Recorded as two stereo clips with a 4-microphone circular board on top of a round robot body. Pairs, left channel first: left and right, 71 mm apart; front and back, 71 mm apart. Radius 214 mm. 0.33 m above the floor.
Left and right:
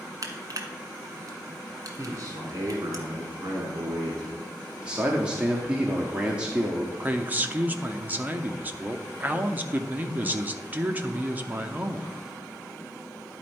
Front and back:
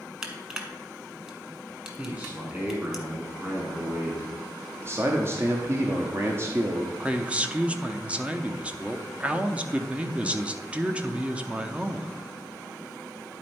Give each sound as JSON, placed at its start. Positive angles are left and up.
{"t": 0.2, "sound": "crushing", "azimuth_deg": -105, "distance_m": 1.4}
{"t": 2.0, "sound": "a man speaking", "azimuth_deg": -120, "distance_m": 1.9}
{"t": 4.8, "sound": "a man speaking", "azimuth_deg": -155, "distance_m": 1.2}
{"t": 7.0, "sound": "a man speaking", "azimuth_deg": -125, "distance_m": 0.9}